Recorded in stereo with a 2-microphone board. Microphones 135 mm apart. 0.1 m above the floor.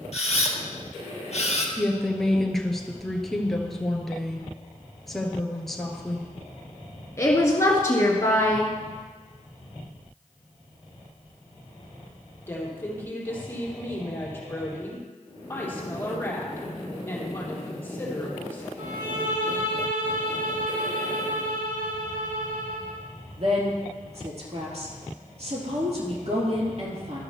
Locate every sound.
0.1 s a camera shutter: 50° left (ahead or behind), 1.6 m
1.8 s a woman speaking: centre (ahead or behind), 1.5 m
7.2 s a woman speaking: 20° left (ahead or behind), 1.3 m
12.5 s a woman speaking: 15° left (ahead or behind), 3 m
18.8 s a violin: 35° right (ahead or behind), 3 m
23.4 s a woman speaking: 50° right (ahead or behind), 3 m